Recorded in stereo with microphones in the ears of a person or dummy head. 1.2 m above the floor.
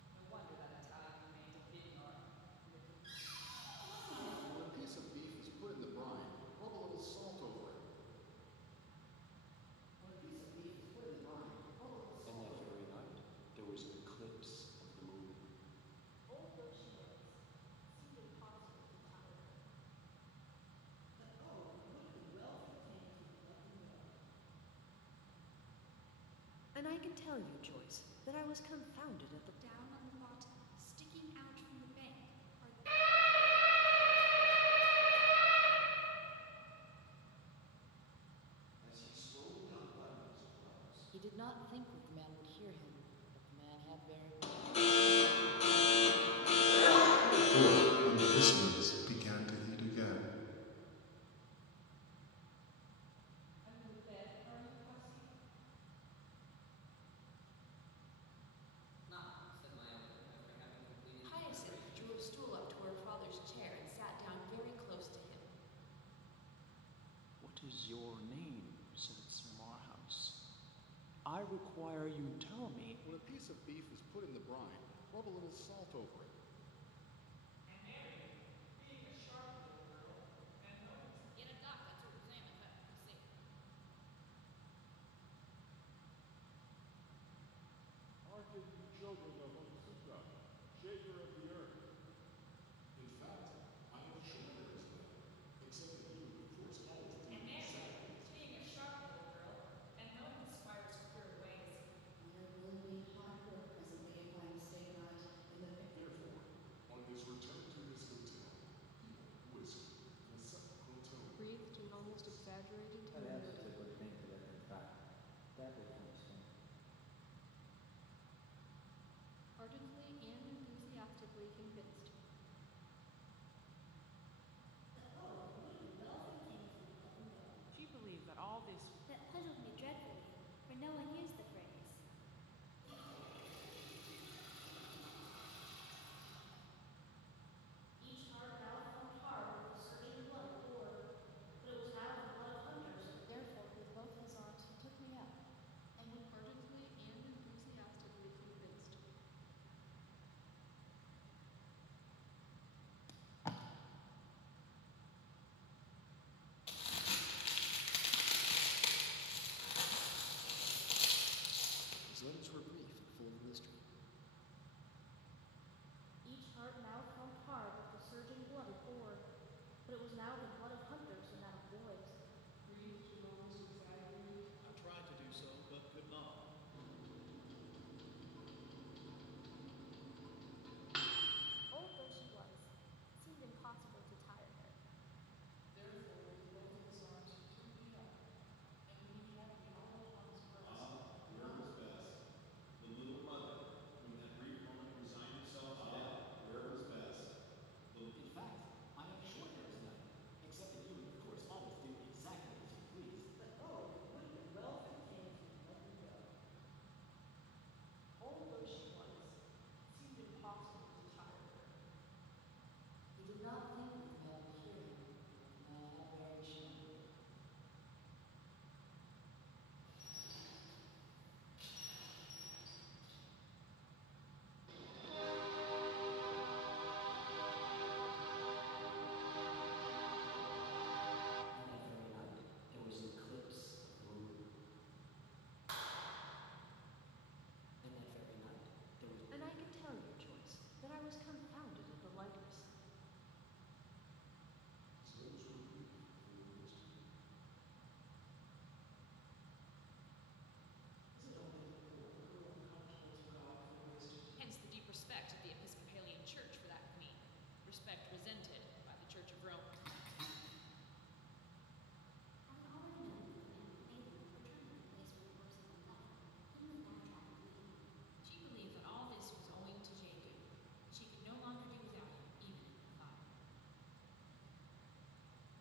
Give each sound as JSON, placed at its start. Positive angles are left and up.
{"t": 0.1, "sound": "a woman speaking", "side_deg": -35, "distance_m": 1.6}
{"t": 3.0, "sound": "a cupboard door", "side_deg": -20, "distance_m": 3.0}
{"t": 4.5, "sound": "a man speaking", "side_deg": -30, "distance_m": 1.9}
{"t": 10.0, "sound": "a man speaking", "side_deg": 30, "distance_m": 1.7}
{"t": 12.3, "sound": "a man speaking", "side_deg": 15, "distance_m": 1.4}
{"t": 16.3, "sound": "a woman speaking", "side_deg": 20, "distance_m": 1.7}
{"t": 21.2, "sound": "a woman speaking", "side_deg": -65, "distance_m": 1.1}
{"t": 26.8, "sound": "a woman speaking", "side_deg": 55, "distance_m": 0.5}
{"t": 29.6, "sound": "a woman speaking", "side_deg": -50, "distance_m": 1.0}
{"t": 32.9, "sound": "a scream", "side_deg": -55, "distance_m": 3.5}
{"t": 38.8, "sound": "a man speaking", "side_deg": -40, "distance_m": 2.5}
{"t": 41.1, "sound": "a woman speaking", "side_deg": -45, "distance_m": 0.9}
{"t": 44.4, "sound": "an alarm", "side_deg": 45, "distance_m": 0.6}
{"t": 47.5, "sound": "a man speaking", "side_deg": 70, "distance_m": 1.4}
{"t": 53.6, "sound": "a woman speaking", "side_deg": -20, "distance_m": 1.6}
{"t": 59.1, "sound": "a man speaking", "side_deg": 15, "distance_m": 4.0}
{"t": 61.2, "sound": "a woman speaking", "side_deg": 60, "distance_m": 1.5}
{"t": 67.4, "sound": "a woman speaking", "side_deg": 0, "distance_m": 0.5}
{"t": 73.0, "sound": "a man speaking", "side_deg": 50, "distance_m": 0.5}
{"t": 77.7, "sound": "a woman speaking", "side_deg": -65, "distance_m": 4.0}
{"t": 81.3, "sound": "a woman speaking", "side_deg": -45, "distance_m": 1.6}
{"t": 88.2, "sound": "a man speaking", "side_deg": -25, "distance_m": 0.9}
{"t": 93.0, "sound": "a man speaking", "side_deg": -80, "distance_m": 3.5}
{"t": 97.3, "sound": "a woman speaking", "side_deg": -10, "distance_m": 4.5}
{"t": 102.2, "sound": "a woman speaking", "side_deg": -30, "distance_m": 2.0}
{"t": 105.9, "sound": "a man speaking", "side_deg": -20, "distance_m": 1.9}
{"t": 111.4, "sound": "a woman speaking", "side_deg": 10, "distance_m": 0.6}
{"t": 113.1, "sound": "a man speaking", "side_deg": 25, "distance_m": 0.9}
{"t": 119.6, "sound": "a woman speaking", "side_deg": -15, "distance_m": 1.0}
{"t": 124.9, "sound": "a woman speaking", "side_deg": -45, "distance_m": 3.5}
{"t": 127.7, "sound": "a woman speaking", "side_deg": 0, "distance_m": 0.5}
{"t": 129.1, "sound": "a woman speaking", "side_deg": 55, "distance_m": 1.0}
{"t": 132.8, "sound": "a toilet flushing", "side_deg": -10, "distance_m": 2.0}
{"t": 138.0, "sound": "a woman speaking", "side_deg": -30, "distance_m": 3.0}
{"t": 143.3, "sound": "a woman speaking", "side_deg": 30, "distance_m": 1.2}
{"t": 146.3, "sound": "a woman speaking", "side_deg": 60, "distance_m": 1.1}
{"t": 153.1, "sound": "tape being pulled", "side_deg": 25, "distance_m": 0.5}
{"t": 156.7, "sound": "a crack", "side_deg": 35, "distance_m": 0.9}
{"t": 162.1, "sound": "a man speaking", "side_deg": 75, "distance_m": 0.7}
{"t": 166.2, "sound": "a woman speaking", "side_deg": -30, "distance_m": 0.8}
{"t": 172.7, "sound": "a woman speaking", "side_deg": -70, "distance_m": 2.0}
{"t": 174.6, "sound": "a man speaking", "side_deg": 35, "distance_m": 1.4}
{"t": 176.7, "sound": "a microwave", "side_deg": -10, "distance_m": 1.8}
{"t": 181.7, "sound": "a woman speaking", "side_deg": 30, "distance_m": 0.7}
{"t": 185.7, "sound": "a woman speaking", "side_deg": 5, "distance_m": 4.5}
{"t": 190.6, "sound": "a man speaking", "side_deg": 10, "distance_m": 2.5}
{"t": 195.7, "sound": "a man speaking", "side_deg": -75, "distance_m": 2.5}
{"t": 198.2, "sound": "a man speaking", "side_deg": 15, "distance_m": 2.5}
{"t": 203.4, "sound": "a woman speaking", "side_deg": 25, "distance_m": 1.5}
{"t": 208.2, "sound": "a woman speaking", "side_deg": 0, "distance_m": 3.0}
{"t": 213.2, "sound": "a woman speaking", "side_deg": -85, "distance_m": 3.0}
{"t": 219.8, "sound": "dishes clattering", "side_deg": -15, "distance_m": 3.0}
{"t": 224.7, "sound": "a bell", "side_deg": -35, "distance_m": 0.7}
{"t": 231.5, "sound": "a man speaking", "side_deg": 5, "distance_m": 3.0}
{"t": 235.7, "sound": "a clap", "side_deg": -70, "distance_m": 2.5}
{"t": 237.8, "sound": "a man speaking", "side_deg": 55, "distance_m": 1.0}
{"t": 239.3, "sound": "a woman speaking", "side_deg": 5, "distance_m": 1.3}
{"t": 245.0, "sound": "a man speaking", "side_deg": -75, "distance_m": 3.5}
{"t": 251.2, "sound": "a woman speaking", "side_deg": -70, "distance_m": 3.0}
{"t": 254.4, "sound": "a woman speaking", "side_deg": 35, "distance_m": 0.9}
{"t": 259.7, "sound": "a zipper", "side_deg": 10, "distance_m": 3.0}
{"t": 262.5, "sound": "a woman speaking", "side_deg": -85, "distance_m": 3.0}
{"t": 268.2, "sound": "a woman speaking", "side_deg": 65, "distance_m": 1.5}